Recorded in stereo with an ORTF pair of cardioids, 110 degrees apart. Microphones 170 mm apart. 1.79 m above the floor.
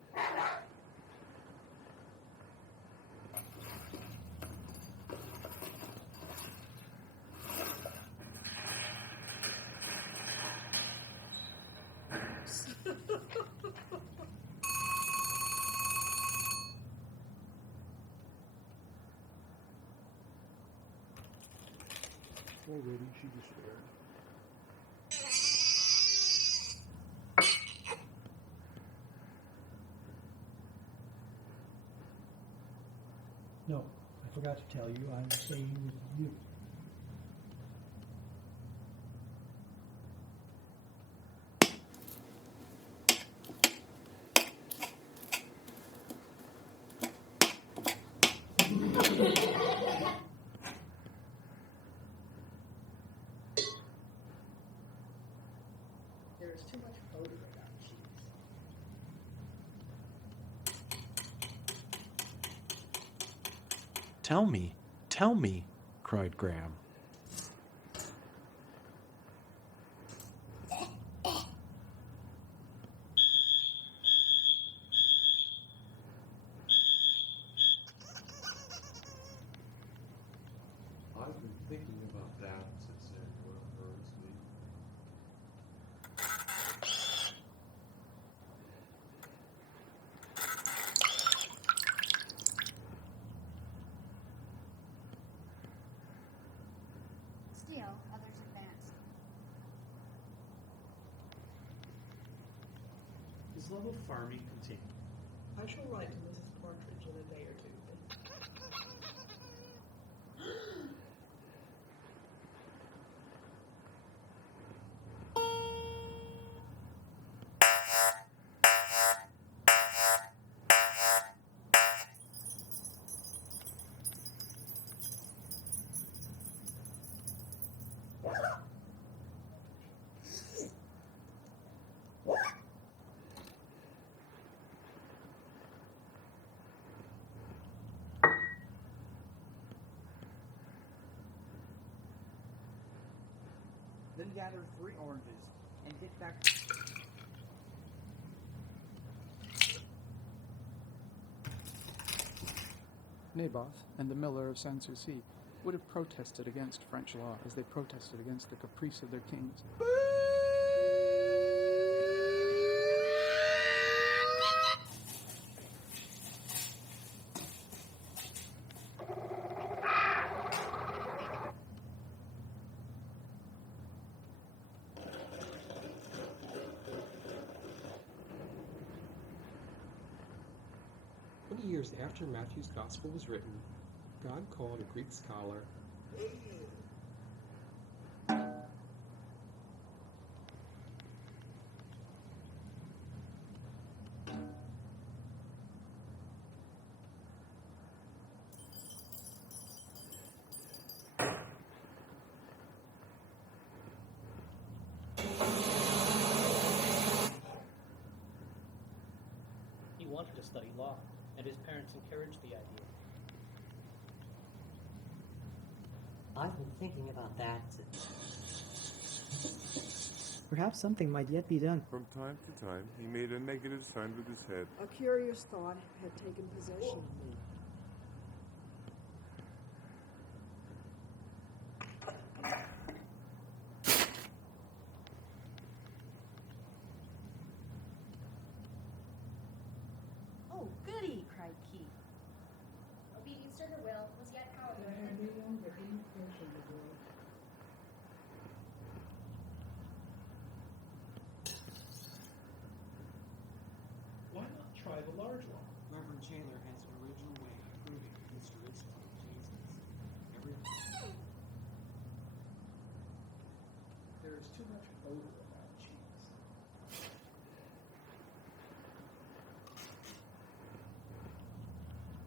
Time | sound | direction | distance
0.1 | a dog barking | 65° left | 7 m
3.3 | dishes clattering | 60° left | 3 m
8.2 | crushing | 10° right | 2.5 m
12.5 | a giggle | 55° left | 1.4 m
14.6 | a phone ringing | 5° left | 3.5 m
21.2 | tearing paper | 50° left | 3 m
22.7 | a man speaking | 55° right | 1.1 m
25.1 | a baby crying | 50° right | 2 m
27.4 | a piano | 20° left | 0.6 m
33.7 | a man speaking | 45° right | 3 m
35.3 | breaking glass | 30° left | 4 m
41.6 | chopping | straight ahead | 0.7 m
48.6 | laughter | 45° left | 5 m
50.6 | a whoosh | 15° left | 3.5 m
53.6 | a cowbell | 60° right | 3.5 m
56.4 | a man speaking | 70° left | 6.5 m
60.7 | ticking | 45° left | 4 m
64.2 | a man speaking | 5° right | 0.6 m
67.1 | a cupboard door | 60° left | 7.5 m
70.7 | a cough | 60° left | 1.1 m
73.2 | a fire alarm | 65° left | 1.1 m
77.9 | a squeak | 20° right | 3 m
81.1 | a man speaking | 65° left | 5 m
86.0 | a camera shutter | 30° left | 2.5 m
90.7 | dripping | 55° right | 0.7 m
97.5 | a woman speaking | 20° right | 3.5 m
103.5 | a man speaking | 60° left | 4.5 m
105.6 | a woman speaking | 45° left | 6 m
108.1 | a squeak | 5° right | 2.5 m
110.4 | breathing | 35° left | 5 m
115.4 | a guitar | 30° left | 3.5 m
117.6 | an alarm | 50° left | 1.1 m
122.1 | keys jangling | 20° right | 2.5 m
128.2 | a zipper | 60° left | 1.6 m
133.3 | tearing paper | 45° left | 5 m
138.2 | a piano | 15° left | 0.7 m
144.2 | a man speaking | 20° right | 1.3 m
146.4 | a splash | 65° left | 1.0 m
151.4 | tearing paper | 50° left | 4.5 m
153.3 | a man speaking | 30° left | 0.6 m
159.8 | a scream | straight ahead | 0.9 m
164.8 | running footsteps | 65° left | 8.5 m
169.0 | a bird | 5° left | 0.8 m
170.5 | a clap | 65° left | 5.5 m
175.0 | running footsteps | 45° left | 7 m
178.1 | an explosion | 60° left | 6 m
181.5 | a man speaking | 40° right | 1.3 m
186.1 | a blender | 50° left | 4.5 m
188.3 | a snare drum | 20° right | 2.5 m
194.3 | a snare drum | 50° left | 6.5 m
198.5 | keys jangling | 50° left | 7 m
201.2 | a gunshot | 10° right | 2.5 m
205.2 | a hair dryer | 35° right | 2 m
207.4 | breathing | 70° left | 9.5 m
210.0 | a man speaking | 45° left | 2.5 m
216.3 | a man speaking | 40° left | 4 m
217.9 | scissors | 35° right | 3 m
220.5 | a man speaking | 45° right | 0.6 m
221.9 | a man speaking | 15° right | 0.6 m
224.8 | a woman speaking | 55° left | 1.0 m
226.8 | a shout | 70° left | 8 m
231.8 | a sneeze | 30° left | 4 m
233.8 | tearing paper | 65° right | 0.7 m
240.5 | a woman speaking | 5° left | 2 m
243.1 | a woman speaking | 60° left | 8.5 m
244.8 | a woman speaking | 65° left | 8.5 m
251.4 | cutlery clinking | 65° left | 8.5 m
254.3 | a man speaking | 65° left | 8.5 m
255.9 | a woman speaking | 45° left | 4 m
260.6 | a cupboard door | 35° right | 3.5 m
264.2 | a man speaking | 60° left | 7.5 m
266.9 | tearing paper | 70° right | 4.5 m
269.7 | tape being pulled | 65° left | 8 m